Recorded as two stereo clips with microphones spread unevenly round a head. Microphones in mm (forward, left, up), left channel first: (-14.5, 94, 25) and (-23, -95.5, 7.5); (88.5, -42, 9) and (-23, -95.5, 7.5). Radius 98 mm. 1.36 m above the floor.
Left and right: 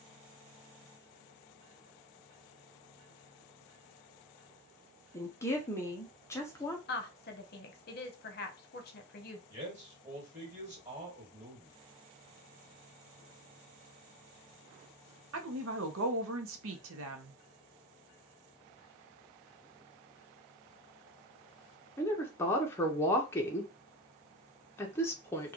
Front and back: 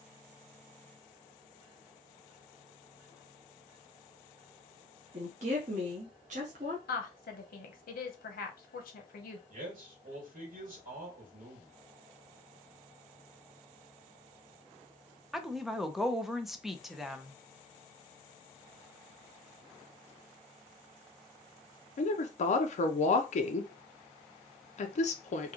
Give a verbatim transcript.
Then give me just one. Ah, said the phoenix, it is, perhaps, fortunate for you. Yes, all figures are of movement. I believe I will go over and speak to them. I never thought of her walking. At this point,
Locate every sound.
5.1 s a woman speaking: 165° left, 0.8 m
6.9 s a woman speaking: 45° left, 0.8 m
9.5 s a man speaking: 165° right, 2 m
15.3 s a woman speaking: 65° right, 0.8 m
22.0 s a woman speaking: 10° left, 0.7 m